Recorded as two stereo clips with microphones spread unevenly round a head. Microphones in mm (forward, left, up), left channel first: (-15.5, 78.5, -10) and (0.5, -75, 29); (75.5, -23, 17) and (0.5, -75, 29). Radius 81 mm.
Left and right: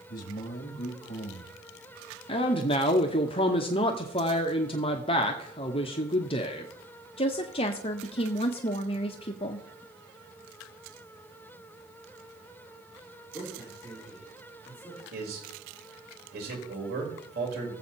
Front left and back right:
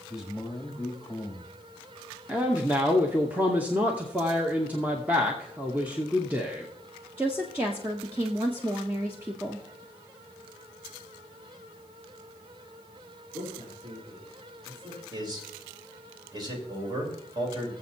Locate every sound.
0.1 s a man speaking: 125° left, 2.5 m
2.3 s a man speaking: 135° left, 0.8 m
7.2 s a woman speaking: 140° left, 0.7 m
13.3 s a man speaking: 175° right, 3.5 m
15.1 s a man speaking: 110° right, 3.5 m